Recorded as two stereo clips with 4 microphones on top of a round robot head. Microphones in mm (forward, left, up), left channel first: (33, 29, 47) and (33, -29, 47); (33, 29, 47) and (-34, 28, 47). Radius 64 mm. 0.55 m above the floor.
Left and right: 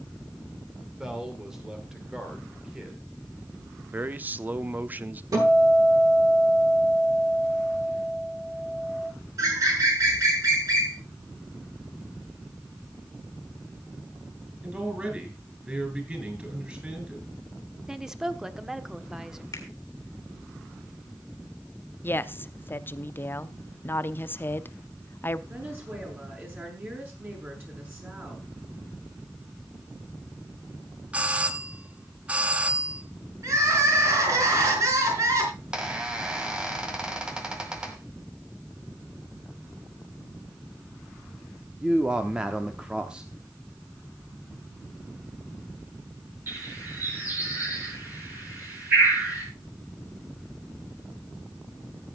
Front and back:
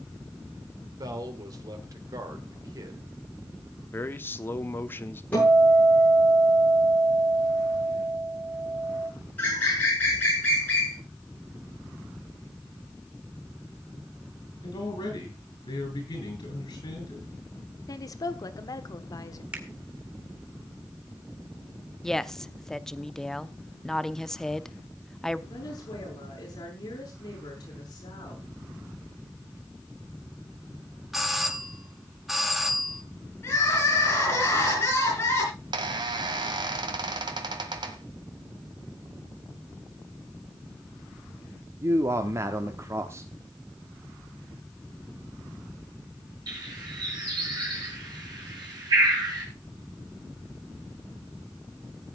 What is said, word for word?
Bell was left to guard the kid. Very slow motions. And already they are beginning to understand it. And he spoke like a medical advisor. Yes, said Jimmie Dale, nodding his head. I Venezuela is our nearest neighbor to the south. You are mad on the cross.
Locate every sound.
1.0 s a man speaking: 170° right, 2.5 m
3.9 s a man speaking: 45° right, 1.0 m
5.3 s a guitar: 70° right, 8.5 m
9.4 s a bird: 70° right, 6 m
14.6 s a man speaking: 25° right, 8 m
17.9 s a woman speaking: 10° right, 1.3 m
19.5 s a finger snap: 120° left, 2.5 m
22.0 s a woman speaking: 80° left, 0.7 m
25.5 s a woman speaking: 35° right, 7 m
31.1 s a doorbell: 95° right, 1.3 m
33.4 s crying: 60° right, 4 m
35.6 s a squeak: 170° right, 1.5 m
41.8 s a man speaking: 160° right, 1.0 m
46.5 s a bird: 150° right, 5 m